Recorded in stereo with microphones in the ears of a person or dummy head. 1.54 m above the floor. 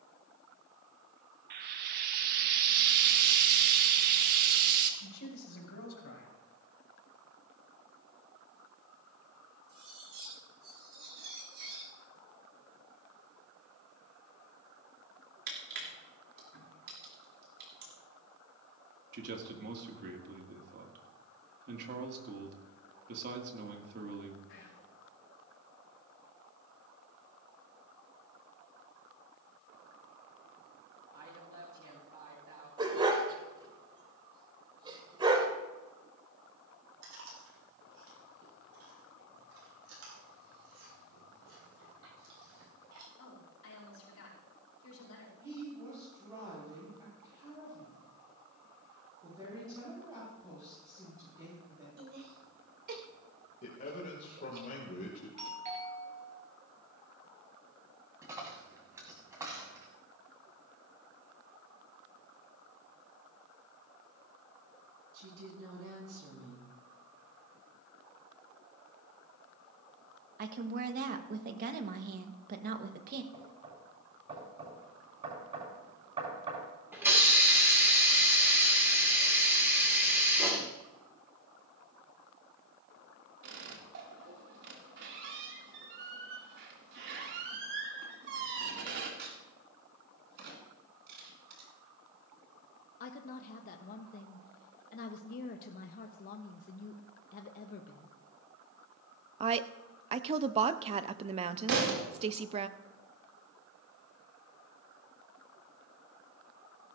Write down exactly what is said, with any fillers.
Shit, this is a girl's cry. She jested most agreeably, they thought. And Charles Gould, besides knowing thoroughly I have left him five thousand. Oh, I almost forgot. Here's your letter. He was driving a caravan. The very telegraph posts seemed to gape for them. The evidence from language. She did not answer me. I can wear that with a gun in my hand, but not with a pin. I could not have that one thing, and I was nearer to my heart's longings than you have ever been. I I killed a bobcat up in the mountains, Stacy Brown.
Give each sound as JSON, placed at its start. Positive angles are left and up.
{"t": 1.5, "sound": "frying", "side_deg": -55, "distance_m": 1.0}
{"t": 5.0, "sound": "a man speaking", "side_deg": 65, "distance_m": 4.0}
{"t": 9.7, "sound": "cutlery clinking", "side_deg": -55, "distance_m": 4.0}
{"t": 15.5, "sound": "crushing", "side_deg": -60, "distance_m": 3.0}
{"t": 19.1, "sound": "a man speaking", "side_deg": -55, "distance_m": 2.0}
{"t": 24.5, "sound": "whispering", "side_deg": 85, "distance_m": 4.5}
{"t": 31.1, "sound": "a woman speaking", "side_deg": -50, "distance_m": 6.5}
{"t": 32.8, "sound": "a dog barking", "side_deg": -30, "distance_m": 2.5}
{"t": 37.0, "sound": "chewing", "side_deg": -90, "distance_m": 6.0}
{"t": 43.2, "sound": "a woman speaking", "side_deg": 85, "distance_m": 5.0}
{"t": 45.4, "sound": "a woman speaking", "side_deg": -20, "distance_m": 5.0}
{"t": 52.0, "sound": "laughter", "side_deg": -55, "distance_m": 2.5}
{"t": 53.6, "sound": "a man speaking", "side_deg": 45, "distance_m": 2.0}
{"t": 55.4, "sound": "a doorbell", "side_deg": -30, "distance_m": 3.0}
{"t": 58.2, "sound": "a dropped coin", "side_deg": -15, "distance_m": 3.0}
{"t": 65.1, "sound": "a woman speaking", "side_deg": -80, "distance_m": 7.0}
{"t": 70.4, "sound": "a woman speaking", "side_deg": -50, "distance_m": 1.1}
{"t": 73.3, "sound": "knocking", "side_deg": -30, "distance_m": 6.5}
{"t": 76.9, "sound": "a hiss", "side_deg": -5, "distance_m": 1.9}
{"t": 83.4, "sound": "a squeak", "side_deg": -65, "distance_m": 2.0}
{"t": 89.2, "sound": "a crack", "side_deg": -60, "distance_m": 4.0}
{"t": 93.0, "sound": "a woman speaking", "side_deg": 50, "distance_m": 0.8}
{"t": 99.4, "sound": "a woman speaking", "side_deg": -35, "distance_m": 0.6}
{"t": 101.7, "sound": "a thud", "side_deg": -65, "distance_m": 2.0}